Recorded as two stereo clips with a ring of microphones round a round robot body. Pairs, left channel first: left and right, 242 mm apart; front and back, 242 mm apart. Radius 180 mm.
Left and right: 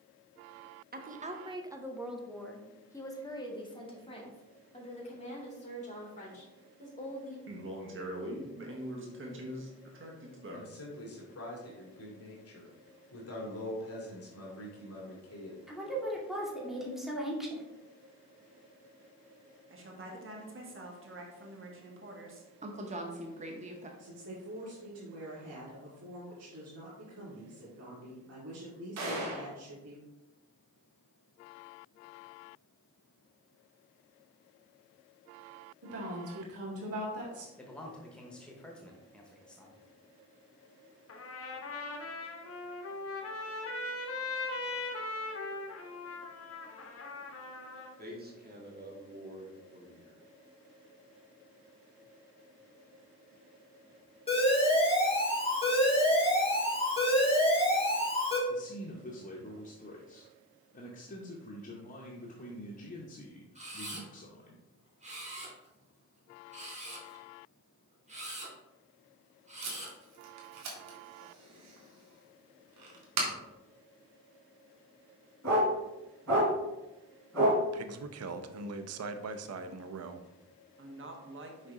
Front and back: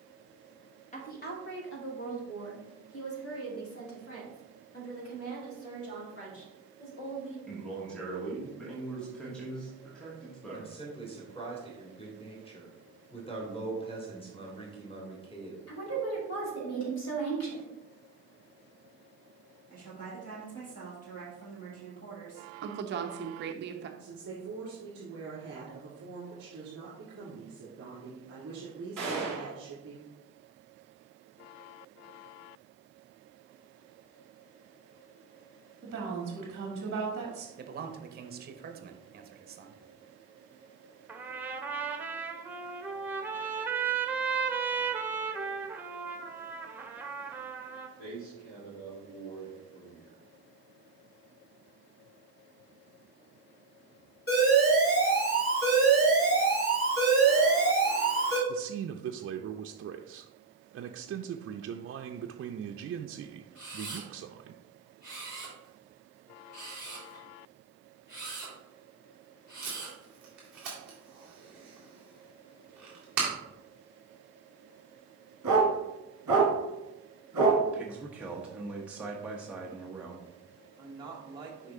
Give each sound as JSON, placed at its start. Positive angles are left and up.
{"t": 0.9, "sound": "a woman speaking", "azimuth_deg": -50, "distance_m": 1.0}
{"t": 7.5, "sound": "a man speaking", "azimuth_deg": -85, "distance_m": 1.3}
{"t": 10.5, "sound": "a man speaking", "azimuth_deg": 70, "distance_m": 2.0}
{"t": 15.7, "sound": "a woman speaking", "azimuth_deg": 0, "distance_m": 2.5}
{"t": 19.7, "sound": "a woman speaking", "azimuth_deg": -60, "distance_m": 1.7}
{"t": 22.6, "sound": "a woman speaking", "azimuth_deg": -145, "distance_m": 0.6}
{"t": 24.0, "sound": "a woman speaking", "azimuth_deg": -130, "distance_m": 2.0}
{"t": 29.0, "sound": "a gunshot", "azimuth_deg": -85, "distance_m": 1.7}
{"t": 35.8, "sound": "a woman speaking", "azimuth_deg": -125, "distance_m": 1.6}
{"t": 37.6, "sound": "a man speaking", "azimuth_deg": 175, "distance_m": 0.9}
{"t": 41.1, "sound": "a trumpet", "azimuth_deg": 95, "distance_m": 1.0}
{"t": 48.0, "sound": "a man speaking", "azimuth_deg": -40, "distance_m": 2.5}
{"t": 54.3, "sound": "an alarm", "azimuth_deg": 25, "distance_m": 2.5}
{"t": 58.5, "sound": "a man speaking", "azimuth_deg": 145, "distance_m": 0.5}
{"t": 63.5, "sound": "a camera shutter", "azimuth_deg": -30, "distance_m": 3.5}
{"t": 69.6, "sound": "tape being pulled", "azimuth_deg": -95, "distance_m": 1.7}
{"t": 75.4, "sound": "a dog barking", "azimuth_deg": -135, "distance_m": 1.6}
{"t": 77.7, "sound": "a man speaking", "azimuth_deg": -95, "distance_m": 0.6}
{"t": 80.8, "sound": "a woman speaking", "azimuth_deg": -110, "distance_m": 0.9}